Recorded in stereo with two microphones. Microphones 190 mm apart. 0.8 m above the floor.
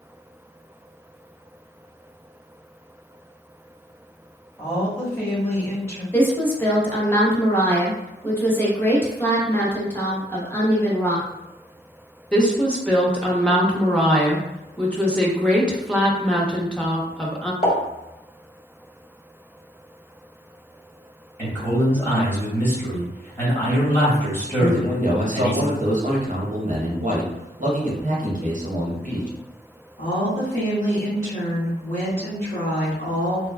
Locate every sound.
4.6 s a woman speaking: 15° left (ahead or behind), 1.1 m
6.1 s a woman speaking: 10° left (ahead or behind), 0.8 m
12.3 s a woman speaking: 5° left (ahead or behind), 0.6 m
17.6 s a pop: 60° left (ahead or behind), 1.1 m
21.4 s a man speaking: 15° left (ahead or behind), 1.2 m
24.6 s a man speaking: 40° right (ahead or behind), 0.7 m
30.0 s a woman speaking: 55° left (ahead or behind), 1.5 m